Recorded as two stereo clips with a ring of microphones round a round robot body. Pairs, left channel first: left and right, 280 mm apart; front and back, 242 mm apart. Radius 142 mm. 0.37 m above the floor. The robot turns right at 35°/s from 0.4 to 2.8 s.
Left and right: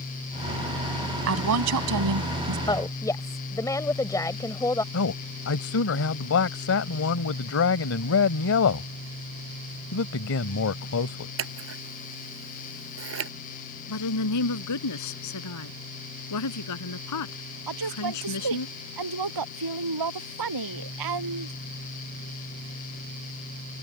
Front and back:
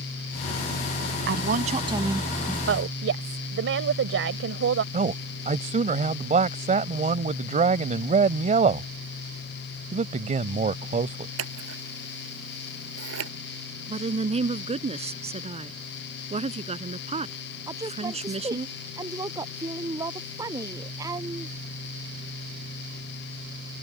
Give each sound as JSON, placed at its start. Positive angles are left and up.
{"t": 1.3, "sound": "a woman speaking", "azimuth_deg": -130}
{"t": 2.7, "sound": "a woman speaking", "azimuth_deg": 160}
{"t": 4.9, "sound": "a man speaking", "azimuth_deg": 125}
{"t": 11.4, "sound": "scissors", "azimuth_deg": -135}
{"t": 13.9, "sound": "a woman speaking", "azimuth_deg": 115}
{"t": 17.7, "sound": "a woman speaking", "azimuth_deg": -100}